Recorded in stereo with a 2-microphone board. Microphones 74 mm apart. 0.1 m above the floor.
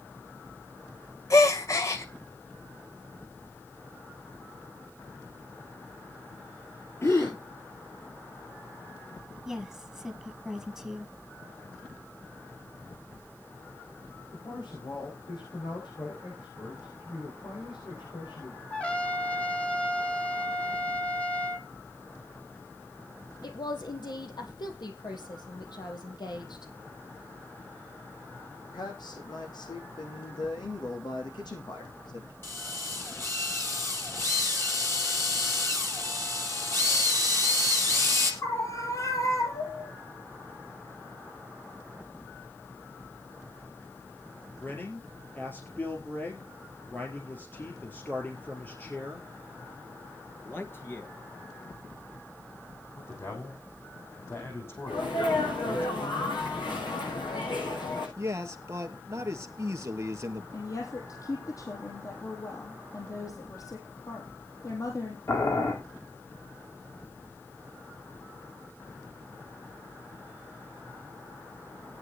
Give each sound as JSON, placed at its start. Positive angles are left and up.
{"t": 1.3, "sound": "a gasp", "side_deg": 45, "distance_m": 1.3}
{"t": 7.0, "sound": "a gasp", "side_deg": 40, "distance_m": 7.5}
{"t": 9.4, "sound": "a woman speaking", "side_deg": 0, "distance_m": 2.0}
{"t": 14.3, "sound": "a man speaking", "side_deg": 75, "distance_m": 6.5}
{"t": 18.7, "sound": "a trumpet", "side_deg": 15, "distance_m": 1.6}
{"t": 23.4, "sound": "a woman speaking", "side_deg": 65, "distance_m": 3.0}
{"t": 28.7, "sound": "a man speaking", "side_deg": 65, "distance_m": 4.5}
{"t": 32.4, "sound": "a drill", "side_deg": 35, "distance_m": 3.0}
{"t": 38.4, "sound": "a scream", "side_deg": 45, "distance_m": 3.0}
{"t": 44.6, "sound": "a man speaking", "side_deg": 25, "distance_m": 2.5}
{"t": 50.4, "sound": "a man speaking", "side_deg": 30, "distance_m": 1.7}
{"t": 53.0, "sound": "a man speaking", "side_deg": 40, "distance_m": 5.5}
{"t": 54.9, "sound": "a sneeze", "side_deg": 80, "distance_m": 9.0}
{"t": 58.2, "sound": "a man speaking", "side_deg": -40, "distance_m": 2.0}
{"t": 60.5, "sound": "a woman speaking", "side_deg": 45, "distance_m": 3.5}
{"t": 65.3, "sound": "boiling", "side_deg": 50, "distance_m": 5.0}